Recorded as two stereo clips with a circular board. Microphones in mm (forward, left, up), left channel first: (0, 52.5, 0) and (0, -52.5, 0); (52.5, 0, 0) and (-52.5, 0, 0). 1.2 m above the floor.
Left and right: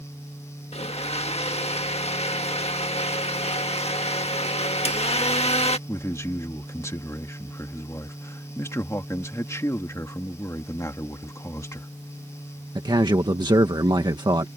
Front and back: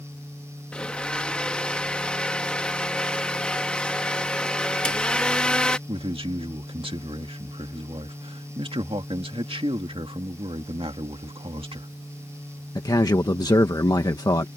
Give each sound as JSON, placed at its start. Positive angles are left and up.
{"t": 0.7, "sound": "a blender", "azimuth_deg": 80}
{"t": 5.9, "sound": "a man speaking", "azimuth_deg": 150}
{"t": 12.8, "sound": "a man speaking", "azimuth_deg": -50}